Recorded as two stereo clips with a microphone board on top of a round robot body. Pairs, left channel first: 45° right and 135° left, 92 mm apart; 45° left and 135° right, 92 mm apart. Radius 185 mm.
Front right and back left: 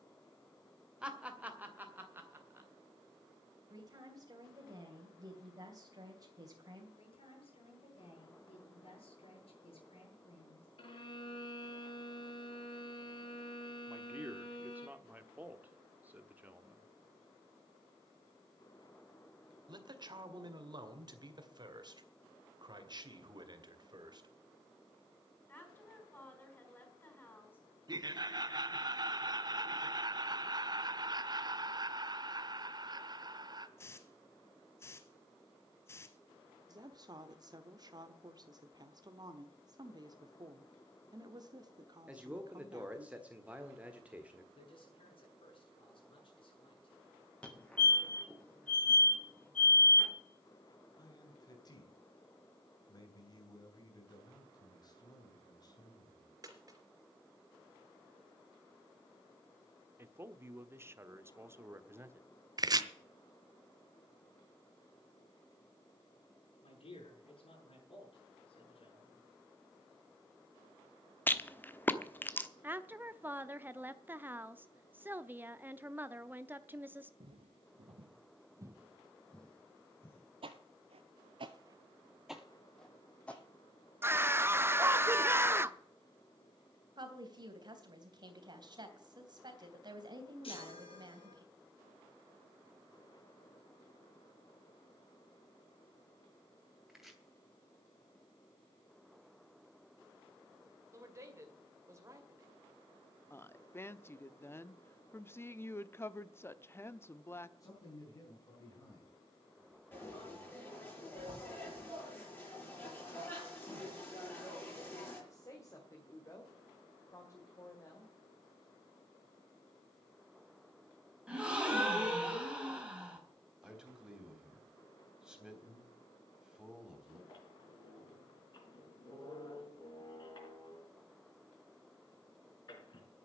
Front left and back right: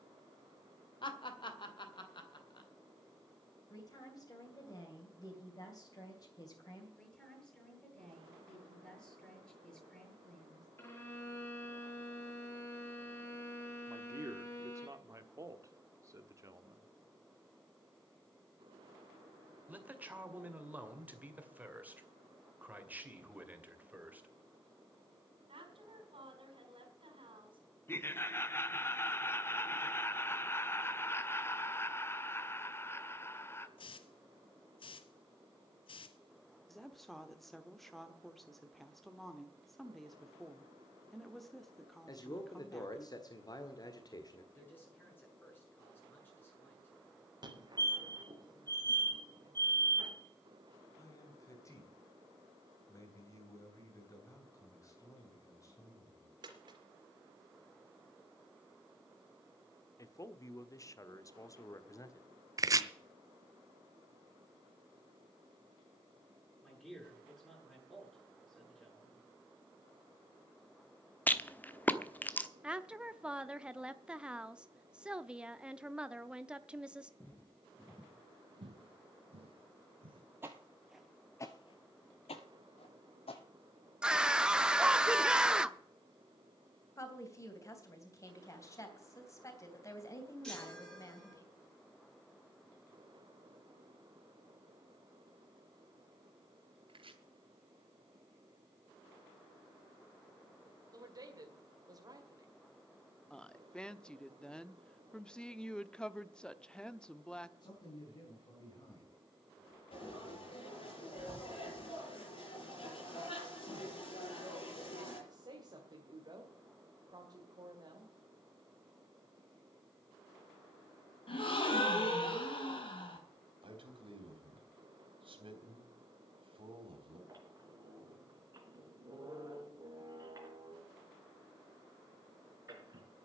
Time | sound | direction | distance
1.0 | laughter | 55° left | 2.5 m
3.7 | a woman speaking | 90° left | 3 m
7.0 | a woman speaking | 35° right | 8 m
10.8 | a violin | 20° right | 3.5 m
13.9 | a man speaking | 165° right | 1.5 m
19.7 | a man speaking | 155° left | 2.5 m
25.5 | a woman speaking | 115° right | 5 m
27.9 | laughter | 105° left | 1.4 m
33.8 | a hiss | 15° left | 0.6 m
36.7 | a woman speaking | 135° left | 1.3 m
42.1 | a man speaking | 65° left | 1.9 m
44.5 | a man speaking | 25° right | 7.5 m
47.4 | a fire alarm | 120° right | 3.5 m
51.0 | a man speaking | 5° right | 3 m
56.4 | a dropped coin | 175° right | 3 m
60.0 | a man speaking | 80° left | 1.2 m
62.6 | chopping | 175° left | 1.1 m
66.6 | a man speaking | 35° right | 7.5 m
71.3 | a rattle | 5° right | 1.3 m
72.6 | a woman speaking | 160° left | 0.9 m
77.2 | footsteps | 110° left | 1.4 m
80.4 | footsteps | 160° left | 0.9 m
84.0 | a scream | 155° left | 1.0 m
87.0 | a woman speaking | 100° left | 3 m
90.4 | a chime | 35° right | 7.5 m
96.9 | chopping | 140° right | 2.5 m
100.9 | a woman speaking | 175° right | 2.5 m
103.3 | a woman speaking | 25° right | 0.9 m
107.6 | a man speaking | 10° left | 5 m
109.9 | frying | 20° left | 6.5 m
115.3 | a woman speaking | 100° right | 2.5 m
121.3 | a gasp | 55° left | 3.5 m
123.6 | a man speaking | 145° right | 3.5 m
127.3 | a squeak | 85° right | 3.5 m